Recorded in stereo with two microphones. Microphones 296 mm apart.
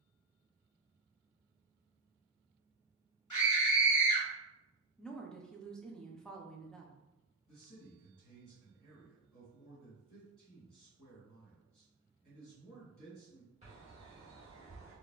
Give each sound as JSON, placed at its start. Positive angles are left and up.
{"t": 3.3, "sound": "a scream", "side_deg": 75, "distance_m": 1.0}
{"t": 5.0, "sound": "a woman speaking", "side_deg": 0, "distance_m": 0.5}
{"t": 7.5, "sound": "a man speaking", "side_deg": 80, "distance_m": 2.0}
{"t": 13.6, "sound": "a bird", "side_deg": -25, "distance_m": 1.8}